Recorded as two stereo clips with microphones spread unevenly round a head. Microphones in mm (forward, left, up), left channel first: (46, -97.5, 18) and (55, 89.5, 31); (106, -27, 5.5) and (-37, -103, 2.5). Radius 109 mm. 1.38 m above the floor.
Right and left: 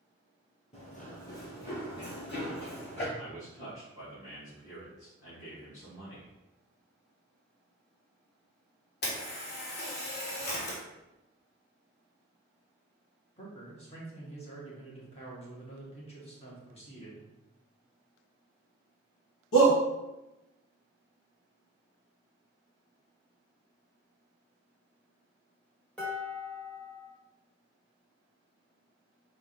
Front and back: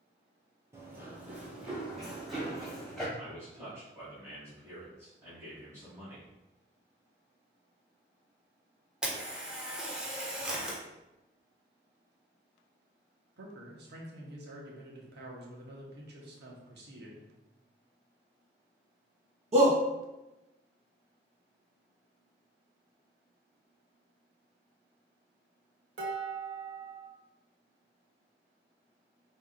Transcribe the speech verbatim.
I was touched by the man's appearance and gave him some money. Parker, strengthening his argumentative powers with another pinch of snuff, proceeded. Whoa!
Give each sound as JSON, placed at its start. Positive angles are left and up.
{"t": 0.7, "sound": "running footsteps", "azimuth_deg": -95, "distance_m": 1.5}
{"t": 3.2, "sound": "a man speaking", "azimuth_deg": -80, "distance_m": 2.0}
{"t": 9.0, "sound": "a camera shutter", "azimuth_deg": -65, "distance_m": 1.5}
{"t": 13.4, "sound": "a man speaking", "azimuth_deg": -150, "distance_m": 1.3}
{"t": 19.5, "sound": "a shout", "azimuth_deg": -100, "distance_m": 1.4}
{"t": 26.0, "sound": "dishes clattering", "azimuth_deg": 180, "distance_m": 1.3}